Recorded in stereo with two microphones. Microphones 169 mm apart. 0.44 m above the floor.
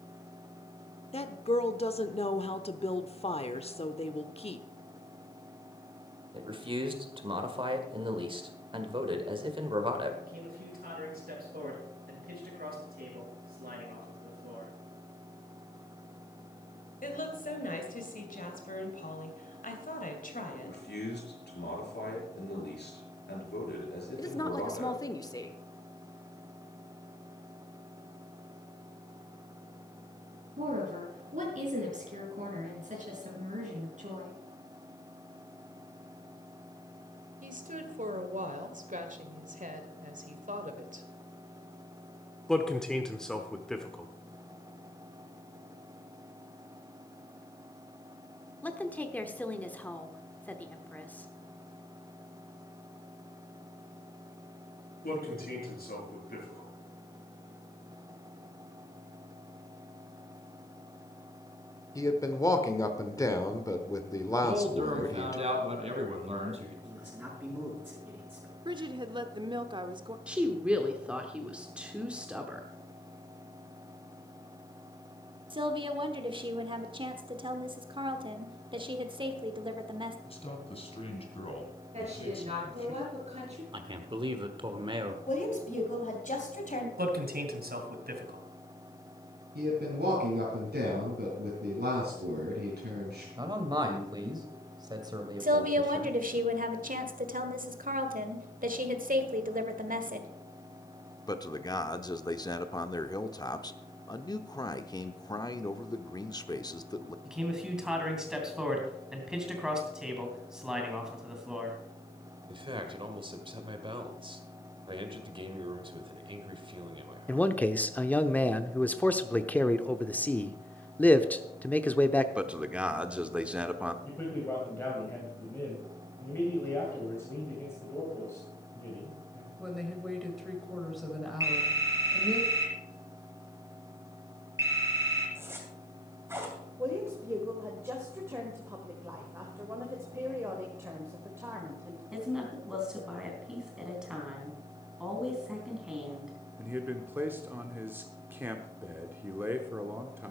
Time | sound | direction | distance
1.1 | a woman speaking | 35° left (ahead or behind) | 0.8 m
6.3 | a man speaking | 30° right (ahead or behind) | 1.8 m
10.2 | a man speaking | 60° right (ahead or behind) | 7 m
17.0 | a woman speaking | 55° left (ahead or behind) | 2.5 m
20.5 | a man speaking | 85° left | 6.5 m
24.2 | a woman speaking | 20° left (ahead or behind) | 0.9 m
30.6 | a woman speaking | 45° right (ahead or behind) | 5 m
37.4 | a woman speaking | 50° right (ahead or behind) | 1.8 m
42.5 | a man speaking | 5° left (ahead or behind) | 1.0 m
48.6 | a woman speaking | 10° left (ahead or behind) | 1.1 m
55.0 | a man speaking | 60° left (ahead or behind) | 7.5 m
62.0 | a man speaking | 20° left (ahead or behind) | 1.4 m
64.4 | a man speaking | 40° right (ahead or behind) | 3.5 m
66.8 | a man speaking | 10° right (ahead or behind) | 5 m
68.7 | a woman speaking | 25° right (ahead or behind) | 0.9 m
70.3 | a woman speaking | 5° right (ahead or behind) | 1.2 m
75.5 | a woman speaking | 30° right (ahead or behind) | 1.3 m
80.3 | a man speaking | 35° left (ahead or behind) | 3 m
81.9 | a woman speaking | 40° right (ahead or behind) | 6.5 m
83.7 | a man speaking | 30° right (ahead or behind) | 1.2 m
85.3 | a woman speaking | 50° left (ahead or behind) | 3 m
87.0 | a man speaking | 65° right (ahead or behind) | 2.5 m
89.5 | a man speaking | 75° right (ahead or behind) | 3.5 m
93.4 | a man speaking | 25° right (ahead or behind) | 2 m
95.4 | a woman speaking | 55° right (ahead or behind) | 1.5 m
101.3 | a man speaking | 25° left (ahead or behind) | 0.8 m
107.2 | a man speaking | 5° right (ahead or behind) | 3 m
112.5 | a man speaking | 30° right (ahead or behind) | 1.7 m
117.3 | a man speaking | 10° left (ahead or behind) | 0.7 m
122.3 | a man speaking | 5° right (ahead or behind) | 0.9 m
124.0 | a man speaking | 15° left (ahead or behind) | 3 m
129.6 | a woman speaking | centre (ahead or behind) | 2.5 m
131.4 | a phone ringing | 20° right (ahead or behind) | 6.5 m
135.3 | a zipper | 15° right (ahead or behind) | 2.5 m
136.8 | a woman speaking | 15° right (ahead or behind) | 1.4 m
142.1 | a woman speaking | 5° right (ahead or behind) | 4 m
146.6 | a man speaking | 10° right (ahead or behind) | 1.0 m